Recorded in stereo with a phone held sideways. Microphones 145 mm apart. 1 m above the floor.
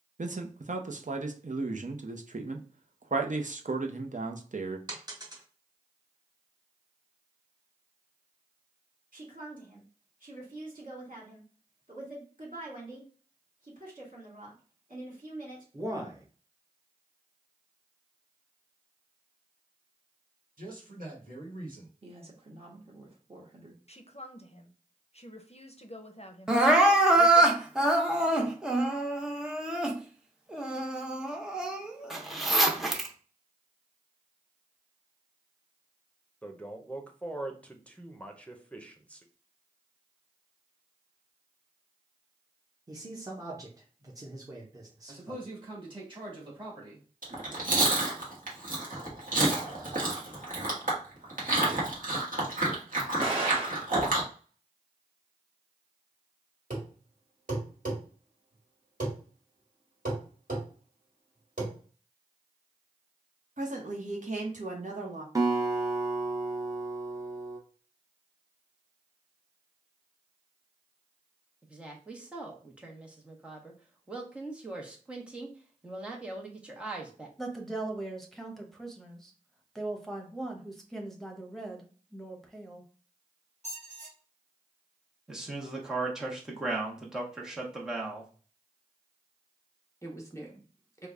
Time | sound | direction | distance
0.2 | a man speaking | 60° right (ahead or behind) | 0.6 m
4.9 | a dropped coin | 30° right (ahead or behind) | 1.4 m
9.1 | a woman speaking | 65° right (ahead or behind) | 2 m
15.7 | a man speaking | 20° right (ahead or behind) | 1.0 m
20.6 | a man speaking | 70° right (ahead or behind) | 1.4 m
22.0 | a woman speaking | 40° right (ahead or behind) | 1.1 m
23.9 | a woman speaking | 45° left (ahead or behind) | 0.5 m
26.5 | crying | 5° right (ahead or behind) | 0.6 m
32.1 | a zipper | centre (ahead or behind) | 0.6 m
36.4 | a man speaking | 10° left (ahead or behind) | 0.6 m
42.9 | a man speaking | 25° right (ahead or behind) | 0.7 m
45.1 | a man speaking | 35° right (ahead or behind) | 1.9 m
47.2 | chewing | 65° right (ahead or behind) | 1.2 m
53.2 | an explosion | 35° right (ahead or behind) | 1.1 m
56.7 | a thud | 65° right (ahead or behind) | 1.9 m
63.6 | a woman speaking | 60° right (ahead or behind) | 0.9 m
65.3 | a guitar | 25° right (ahead or behind) | 0.8 m
71.6 | a woman speaking | 10° right (ahead or behind) | 0.8 m
77.4 | a woman speaking | centre (ahead or behind) | 0.8 m
83.6 | a squeak | 50° right (ahead or behind) | 0.8 m
85.3 | a man speaking | 5° right (ahead or behind) | 0.8 m
90.0 | a woman speaking | 20° left (ahead or behind) | 0.9 m